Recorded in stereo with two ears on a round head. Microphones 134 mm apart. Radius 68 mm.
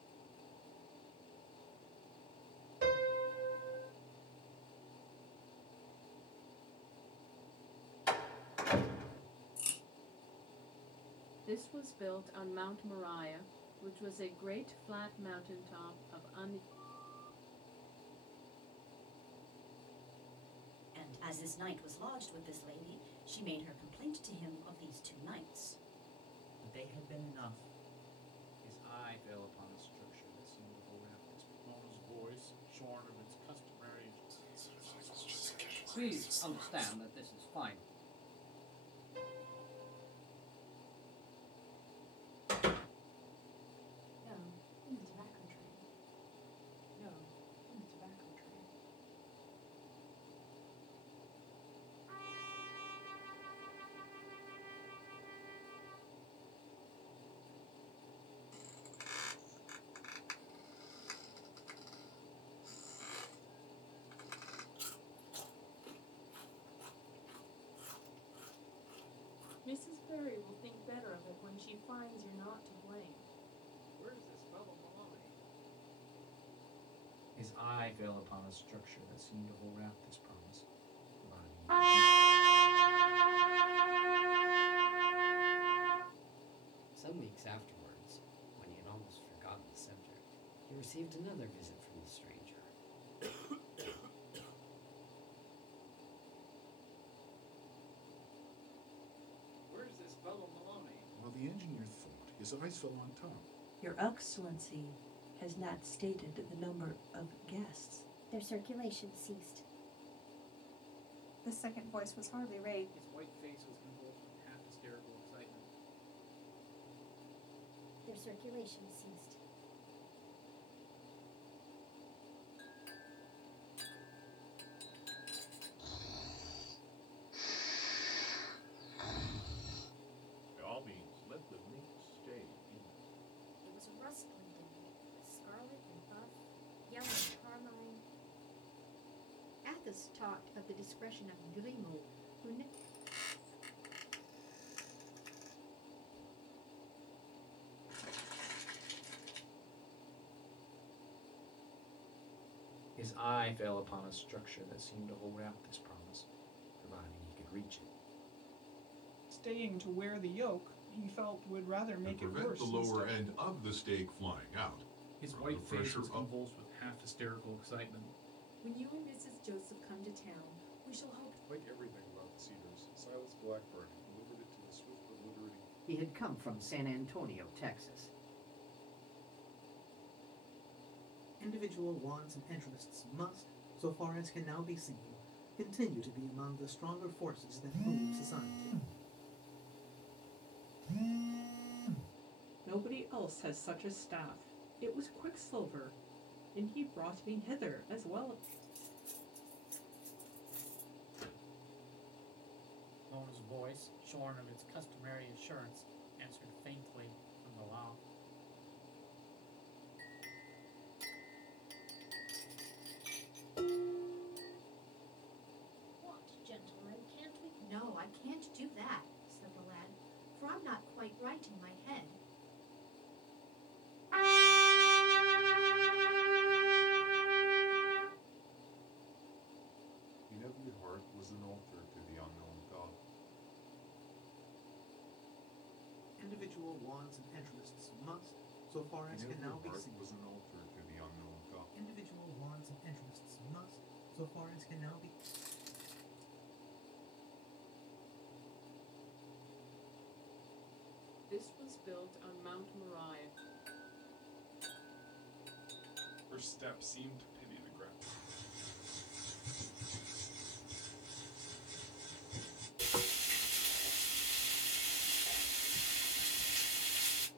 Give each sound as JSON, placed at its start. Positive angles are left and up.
{"t": 2.8, "sound": "a piano", "side_deg": -75, "distance_m": 1.2}
{"t": 8.1, "sound": "a door slam", "side_deg": 10, "distance_m": 1.8}
{"t": 9.6, "sound": "a crack", "side_deg": 35, "distance_m": 0.8}
{"t": 11.5, "sound": "a woman speaking", "side_deg": -10, "distance_m": 0.5}
{"t": 16.7, "sound": "a flute", "side_deg": -50, "distance_m": 1.8}
{"t": 20.9, "sound": "a woman speaking", "side_deg": -45, "distance_m": 1.8}
{"t": 26.6, "sound": "a man speaking", "side_deg": -50, "distance_m": 2.0}
{"t": 28.6, "sound": "a man speaking", "side_deg": -60, "distance_m": 1.2}
{"t": 31.6, "sound": "a man speaking", "side_deg": -40, "distance_m": 0.7}
{"t": 34.3, "sound": "whispering", "side_deg": -50, "distance_m": 1.8}
{"t": 36.0, "sound": "a man speaking", "side_deg": -10, "distance_m": 1.6}
{"t": 39.1, "sound": "a piano", "side_deg": -55, "distance_m": 1.0}
{"t": 42.5, "sound": "a door slam", "side_deg": -50, "distance_m": 1.3}
{"t": 44.2, "sound": "a woman speaking", "side_deg": -20, "distance_m": 1.4}
{"t": 47.0, "sound": "a woman speaking", "side_deg": -5, "distance_m": 0.9}
{"t": 52.1, "sound": "a trumpet", "side_deg": -15, "distance_m": 0.6}
{"t": 58.5, "sound": "a squeak", "side_deg": 20, "distance_m": 0.9}
{"t": 64.8, "sound": "chewing", "side_deg": -15, "distance_m": 1.4}
{"t": 69.7, "sound": "a woman speaking", "side_deg": 35, "distance_m": 0.8}
{"t": 74.0, "sound": "a man speaking", "side_deg": -65, "distance_m": 0.8}
{"t": 77.4, "sound": "a man speaking", "side_deg": -65, "distance_m": 1.5}
{"t": 81.7, "sound": "a trumpet", "side_deg": -35, "distance_m": 0.6}
{"t": 87.0, "sound": "a man speaking", "side_deg": 45, "distance_m": 0.6}
{"t": 93.2, "sound": "a cough", "side_deg": -55, "distance_m": 0.7}
{"t": 99.7, "sound": "a man speaking", "side_deg": -45, "distance_m": 1.6}
{"t": 101.2, "sound": "a man speaking", "side_deg": -75, "distance_m": 0.5}
{"t": 103.8, "sound": "a woman speaking", "side_deg": 5, "distance_m": 1.1}
{"t": 108.3, "sound": "a woman speaking", "side_deg": 5, "distance_m": 1.3}
{"t": 111.5, "sound": "a woman speaking", "side_deg": 20, "distance_m": 0.6}
{"t": 112.9, "sound": "a man speaking", "side_deg": -50, "distance_m": 1.5}
{"t": 118.1, "sound": "a woman speaking", "side_deg": -30, "distance_m": 0.8}
{"t": 122.6, "sound": "a clink", "side_deg": 20, "distance_m": 1.3}
{"t": 125.8, "sound": "snoring", "side_deg": 30, "distance_m": 0.6}
{"t": 130.6, "sound": "a man speaking", "side_deg": -5, "distance_m": 1.5}
{"t": 133.7, "sound": "a woman speaking", "side_deg": -60, "distance_m": 0.9}
{"t": 137.0, "sound": "tearing paper", "side_deg": -35, "distance_m": 1.5}
{"t": 139.6, "sound": "a woman speaking", "side_deg": -55, "distance_m": 0.8}
{"t": 142.7, "sound": "a squeak", "side_deg": 30, "distance_m": 0.8}
{"t": 146.1, "sound": "crumpling", "side_deg": 20, "distance_m": 1.0}
{"t": 153.0, "sound": "a man speaking", "side_deg": 10, "distance_m": 0.9}
{"t": 159.3, "sound": "a woman speaking", "side_deg": -50, "distance_m": 0.7}
{"t": 162.0, "sound": "a man speaking", "side_deg": -40, "distance_m": 2.0}
{"t": 165.2, "sound": "a man speaking", "side_deg": -85, "distance_m": 1.3}
{"t": 168.6, "sound": "a woman speaking", "side_deg": -60, "distance_m": 1.2}
{"t": 171.5, "sound": "a man speaking", "side_deg": -60, "distance_m": 0.8}
{"t": 175.9, "sound": "a man speaking", "side_deg": -10, "distance_m": 0.7}
{"t": 181.4, "sound": "a man speaking", "side_deg": -5, "distance_m": 0.6}
{"t": 187.7, "sound": "a phone buzzing", "side_deg": -25, "distance_m": 0.8}
{"t": 192.7, "sound": "a woman speaking", "side_deg": -35, "distance_m": 0.7}
{"t": 198.4, "sound": "keys jangling", "side_deg": -10, "distance_m": 1.3}
{"t": 201.1, "sound": "a microwave", "side_deg": 20, "distance_m": 0.6}
{"t": 203.1, "sound": "a man speaking", "side_deg": -70, "distance_m": 0.9}
{"t": 210.0, "sound": "a clink", "side_deg": -25, "distance_m": 0.7}
{"t": 213.6, "sound": "dishes clattering", "side_deg": 35, "distance_m": 0.7}
{"t": 216.0, "sound": "a woman speaking", "side_deg": -30, "distance_m": 1.4}
{"t": 217.6, "sound": "a woman speaking", "side_deg": -70, "distance_m": 1.4}
{"t": 224.1, "sound": "a trumpet", "side_deg": -50, "distance_m": 0.9}
{"t": 230.3, "sound": "a man speaking", "side_deg": 25, "distance_m": 0.7}
{"t": 236.2, "sound": "a man speaking", "side_deg": 5, "distance_m": 0.6}
{"t": 239.1, "sound": "a man speaking", "side_deg": -85, "distance_m": 0.8}
{"t": 241.8, "sound": "a man speaking", "side_deg": 65, "distance_m": 0.7}
{"t": 245.2, "sound": "a crack", "side_deg": 0, "distance_m": 1.0}
{"t": 251.3, "sound": "a woman speaking", "side_deg": 0, "distance_m": 1.0}
{"t": 253.4, "sound": "a clink", "side_deg": -25, "distance_m": 1.4}
{"t": 256.3, "sound": "a man speaking", "side_deg": -40, "distance_m": 1.8}
{"t": 258.0, "sound": "scissors", "side_deg": -35, "distance_m": 2.5}
{"t": 262.8, "sound": "frying", "side_deg": -35, "distance_m": 1.8}